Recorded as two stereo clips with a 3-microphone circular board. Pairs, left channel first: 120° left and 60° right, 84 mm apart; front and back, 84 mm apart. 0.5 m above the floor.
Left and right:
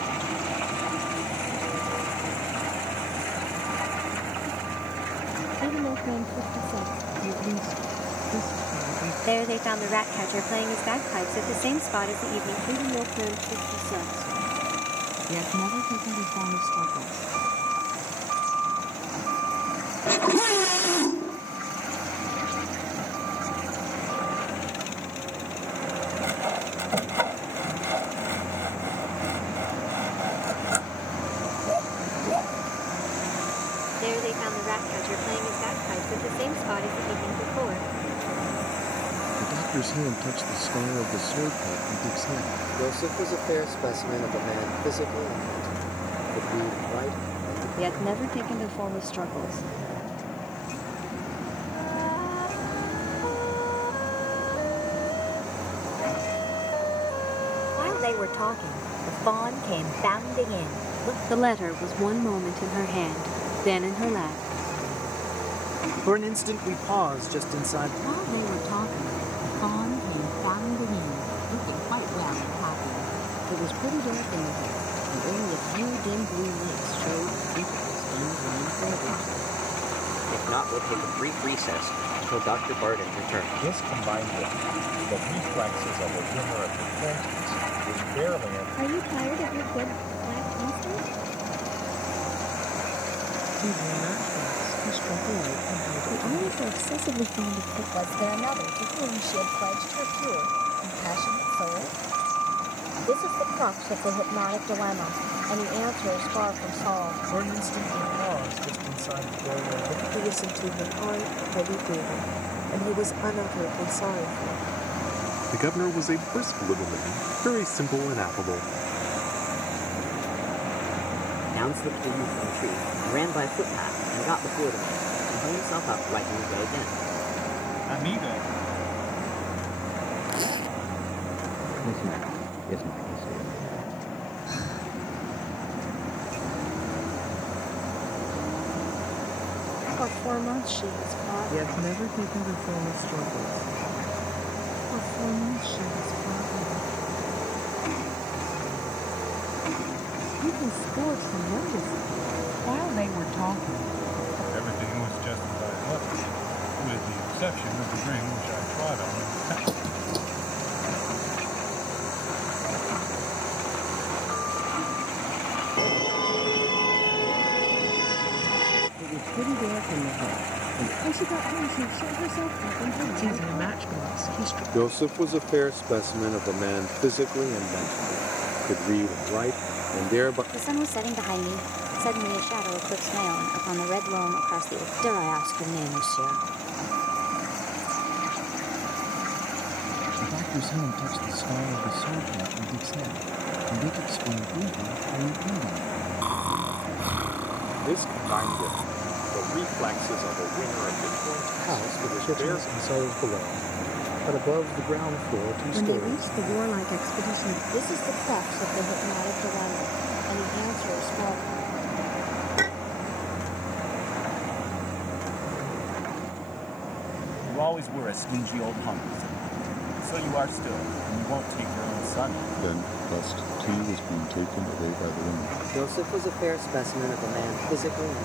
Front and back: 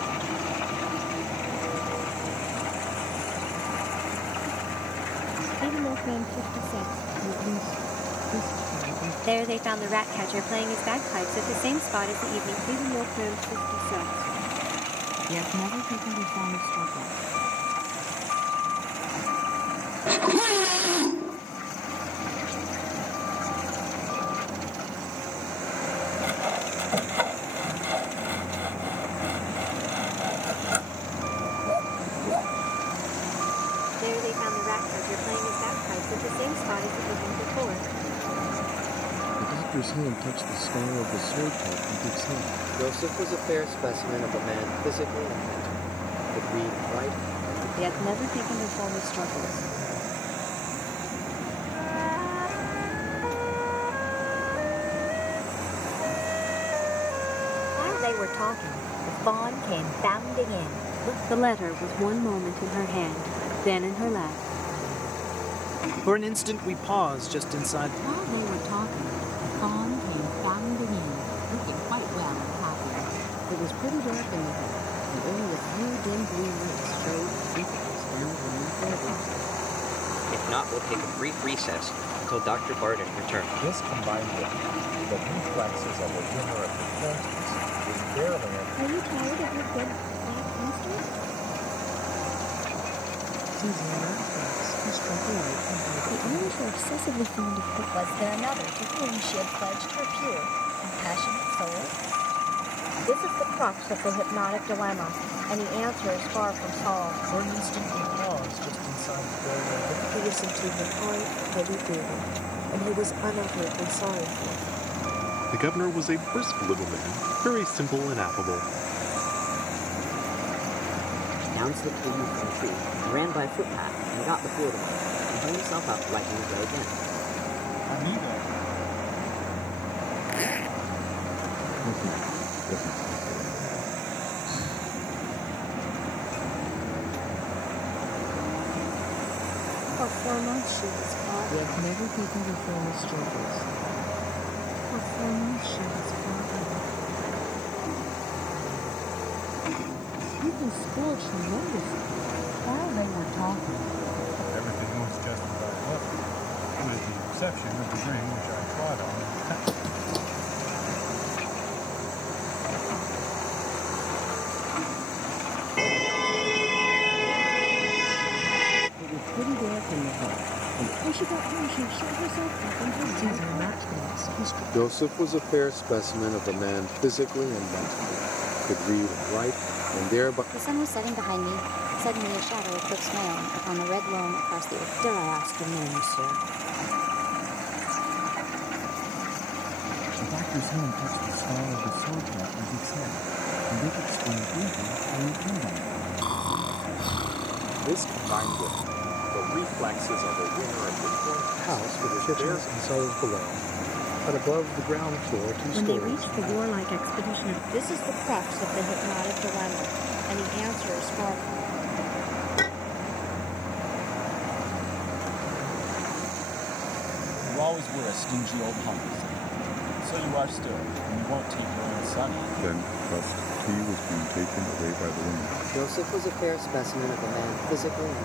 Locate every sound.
5.6 s a woman speaking: 85° right
7.2 s a woman speaking: 155° right
9.3 s a woman speaking: 135° left
12.7 s a woman speaking: 55° right
15.3 s a woman speaking: 110° right
20.1 s a scream: 140° left
26.2 s sawing: 115° right
31.4 s a dog barking: 135° right
34.0 s a woman speaking: 130° right
39.4 s a man speaking: 25° left
42.8 s a man speaking: 110° left
47.8 s a woman speaking: 65° left
51.7 s a flute: 110° left
57.8 s a woman speaking: 60° left
61.3 s a woman speaking: 40° left
66.1 s a man speaking: 95° right
68.0 s a woman speaking: 155° left
73.5 s a woman speaking: 40° right
80.3 s a man speaking: 80° left
83.6 s a man speaking: 135° right
88.8 s a woman speaking: 170° right
93.6 s a woman speaking: 45° left
96.1 s a woman speaking: 5° right
97.9 s a woman speaking: 85° left
103.1 s a woman speaking: 70° right
107.3 s a man speaking: 15° right
110.1 s a woman speaking: 160° left
115.5 s a man speaking: 115° left
121.5 s a man speaking: 165° left
127.9 s a man speaking: 35° left
130.3 s a zipper: 70° right
131.8 s a man speaking: 45° left
134.5 s breathing: 165° left
140.0 s a woman speaking: 170° right
141.5 s a woman speaking: 5° left
144.9 s a woman speaking: 30° right
150.4 s a woman speaking: straight behind
152.7 s a woman speaking: 40° left
154.5 s a man speaking: 50° left
159.7 s a squeak: 85° right
165.8 s a car horn: 90° left
169.0 s a woman speaking: 115° right
171.0 s a woman speaking: 175° left
173.2 s a woman speaking: 140° right
174.7 s a man speaking: 10° right
180.5 s a woman speaking: 160° left
185.0 s a woman speaking: 40° left
190.2 s a man speaking: 60° right
196.2 s snoring: 5° left
197.8 s a man speaking: 170° left
201.6 s a man speaking: 75° right
205.7 s a woman speaking: 65° left
207.7 s a woman speaking: 95° left
212.6 s a clink: 20° right
217.5 s a man speaking: straight behind
222.6 s a man speaking: 120° left
225.7 s a man speaking: 10° right